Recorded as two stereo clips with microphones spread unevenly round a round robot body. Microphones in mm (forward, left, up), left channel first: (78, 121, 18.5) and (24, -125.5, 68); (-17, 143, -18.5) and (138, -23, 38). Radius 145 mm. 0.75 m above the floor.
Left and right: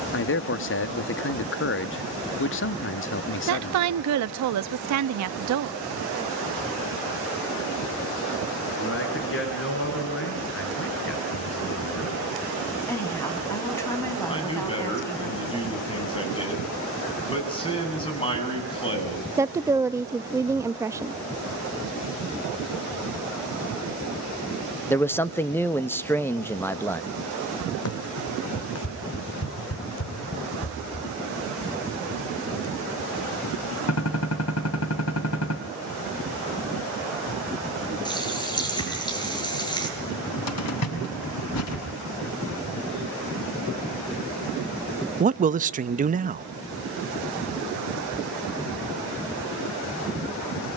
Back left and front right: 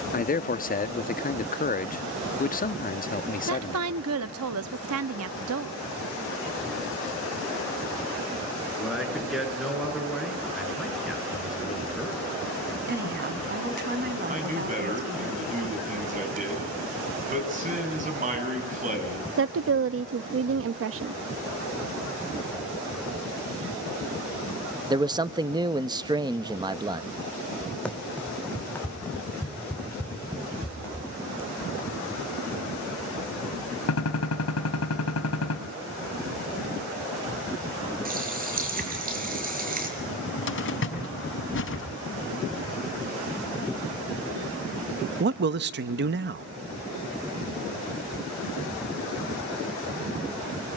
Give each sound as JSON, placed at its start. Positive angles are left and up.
{"t": 0.1, "sound": "a man speaking", "azimuth_deg": 95, "distance_m": 1.2}
{"t": 3.5, "sound": "a woman speaking", "azimuth_deg": -85, "distance_m": 0.8}
{"t": 8.8, "sound": "a man speaking", "azimuth_deg": 40, "distance_m": 9.5}
{"t": 12.9, "sound": "a woman speaking", "azimuth_deg": 0, "distance_m": 6.5}
{"t": 14.3, "sound": "a man speaking", "azimuth_deg": 10, "distance_m": 8.5}
{"t": 19.4, "sound": "a woman speaking", "azimuth_deg": -15, "distance_m": 0.6}
{"t": 24.9, "sound": "a man speaking", "azimuth_deg": 35, "distance_m": 1.0}
{"t": 27.9, "sound": "running footsteps", "azimuth_deg": 45, "distance_m": 3.0}
{"t": 33.9, "sound": "a gunshot", "azimuth_deg": 120, "distance_m": 3.5}
{"t": 38.0, "sound": "a running tap", "azimuth_deg": 5, "distance_m": 8.0}
{"t": 40.0, "sound": "a cupboard door", "azimuth_deg": 100, "distance_m": 5.5}
{"t": 45.2, "sound": "a man speaking", "azimuth_deg": -50, "distance_m": 0.8}